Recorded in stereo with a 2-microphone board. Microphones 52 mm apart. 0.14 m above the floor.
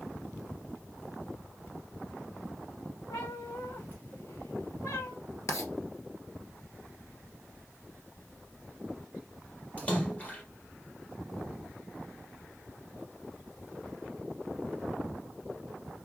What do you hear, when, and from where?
3.1 s a cat meowing: 85° left, 4 m; by 5.2 s 80° left, 5 m
5.5 s writing: 65° left (ahead or behind), 2.0 m
9.8 s a splash: 30° left (ahead or behind), 4 m